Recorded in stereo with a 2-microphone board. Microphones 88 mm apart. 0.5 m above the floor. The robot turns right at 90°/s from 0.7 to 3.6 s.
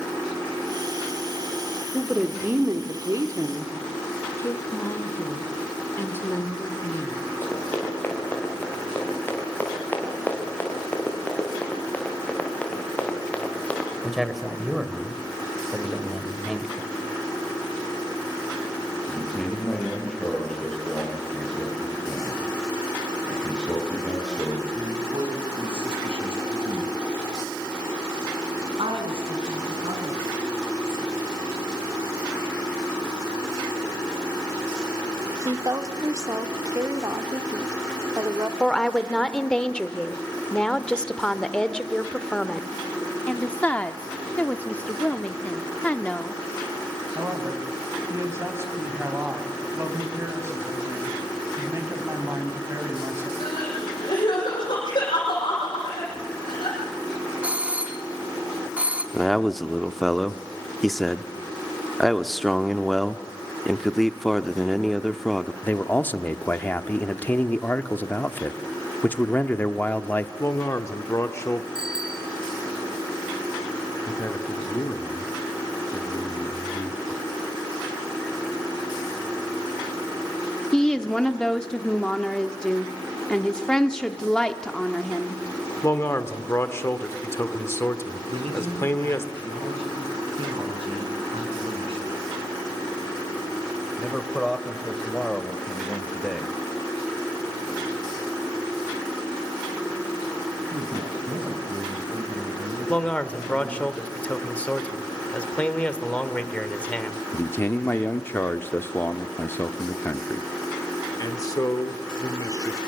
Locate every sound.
1.9 s a woman speaking: 170° left, 1.6 m; by 3.7 s 40° right, 1.6 m
4.4 s a woman speaking: 25° left (ahead or behind), 1.4 m
7.4 s running footsteps: 20° left (ahead or behind), 8 m; by 13.9 s 15° left (ahead or behind), 5 m
14.0 s a man speaking: 5° right (ahead or behind), 2.5 m
19.1 s a man speaking: 10° left (ahead or behind), 10 m
24.8 s a man speaking: 75° right (ahead or behind), 5.5 m
28.8 s a woman speaking: 80° right, 4.5 m
35.4 s a woman speaking: 40° right (ahead or behind), 1.1 m
38.6 s a woman speaking: 10° left (ahead or behind), 1.2 m
43.3 s a woman speaking: 15° left (ahead or behind), 0.8 m
47.1 s a man speaking: 30° right (ahead or behind), 3.5 m
53.4 s crying: 55° left (ahead or behind), 8.5 m
57.4 s a doorbell: 15° right (ahead or behind), 1.2 m
59.1 s a man speaking: centre (ahead or behind), 0.7 m
65.6 s a man speaking: 20° left (ahead or behind), 0.8 m
70.4 s a man speaking: 30° left (ahead or behind), 1.0 m
71.8 s a bicycle bell: 5° right (ahead or behind), 5.5 m
74.1 s a man speaking: 30° left (ahead or behind), 1.3 m
80.7 s a woman speaking: 5° left (ahead or behind), 1.1 m
85.8 s a man speaking: 25° left (ahead or behind), 1.6 m
88.3 s a man speaking: 75° right (ahead or behind), 6 m
94.0 s a man speaking: 5° left (ahead or behind), 1.8 m
100.7 s a man speaking: 70° right (ahead or behind), 4 m
102.9 s a man speaking: 15° left (ahead or behind), 1.6 m
107.3 s a man speaking: 20° left (ahead or behind), 0.7 m
111.2 s a man speaking: 40° left (ahead or behind), 1.2 m